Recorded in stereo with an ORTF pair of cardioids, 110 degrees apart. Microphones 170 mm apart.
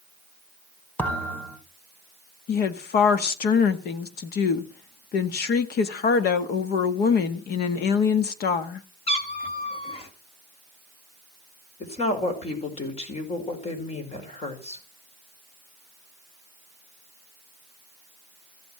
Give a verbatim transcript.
He had far sterner things to do than shriek his heart out over a woman in an alien star. It's not what people do to you, but what they mean that hurts.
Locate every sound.
1.0 s a thud: 10° left, 5.5 m
2.5 s a woman speaking: 70° left, 1.9 m
9.1 s a cat meowing: 35° left, 3 m
11.8 s a woman speaking: 40° left, 5 m